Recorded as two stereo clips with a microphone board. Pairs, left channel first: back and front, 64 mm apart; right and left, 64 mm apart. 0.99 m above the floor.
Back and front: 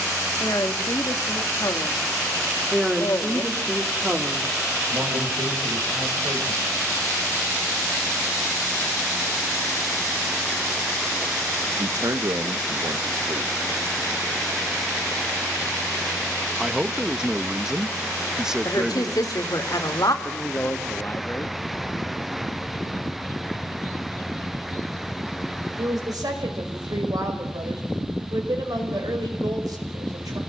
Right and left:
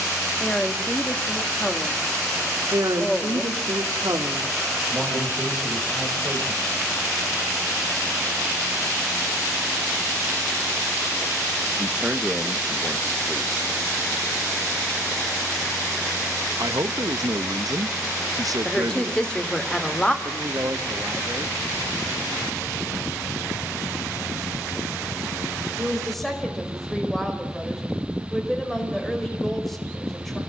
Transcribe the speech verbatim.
Air A C receive towing. Air A C receive towing. one oh two to five taken. He turned in and went to sleep. I hope there was no reason, he said. But her two sisters were at a loss when we go into the library. He was the second of the three Wildman brothers who had been among the early gold seekers and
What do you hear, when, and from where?
0.4 s a woman speaking: 165° right, 2 m
2.7 s a woman speaking: 75° left, 1.9 m
4.9 s a man speaking: straight ahead, 5.5 m
11.8 s a man speaking: 15° left, 1.3 m
16.6 s a man speaking: 80° left, 0.9 m
18.6 s a woman speaking: 165° right, 2.5 m
20.2 s a man speaking: 130° left, 1.5 m
25.8 s a woman speaking: 5° right, 5 m